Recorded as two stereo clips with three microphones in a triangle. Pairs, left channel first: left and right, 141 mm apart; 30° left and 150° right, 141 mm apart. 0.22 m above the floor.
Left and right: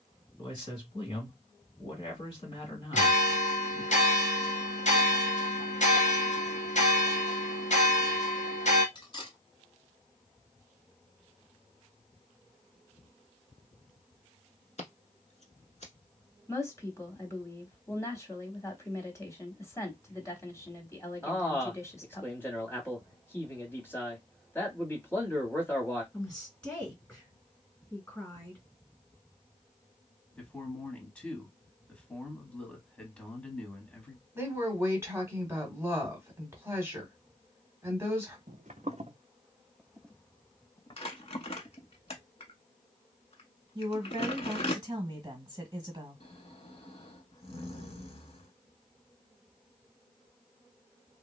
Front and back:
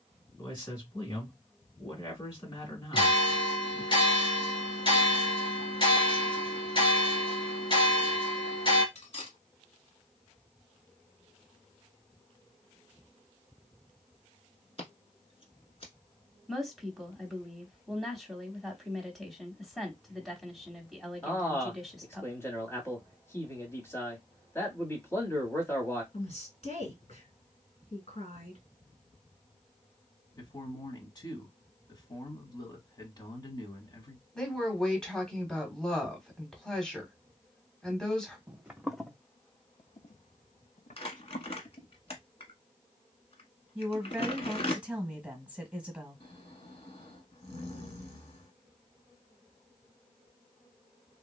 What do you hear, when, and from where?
0.4 s a man speaking: 65° left, 2.0 m
2.9 s a bell: 75° left, 1.5 m
8.9 s cutlery clinking: 50° left, 1.3 m
14.8 s scissors: 65° left, 1.0 m
16.5 s a woman speaking: 120° left, 1.0 m
21.2 s a man speaking: 55° left, 1.2 m
26.1 s a woman speaking: 25° left, 2 m
30.4 s a man speaking: 20° left, 1.1 m
34.4 s a woman speaking: 45° right, 1.2 m
38.5 s footsteps: 75° right, 0.8 m; by 41.9 s 50° left, 1.3 m
41.0 s crumpling: 60° left, 1.0 m
43.8 s a woman speaking: 75° right, 1.3 m
46.2 s snoring: 60° left, 1.0 m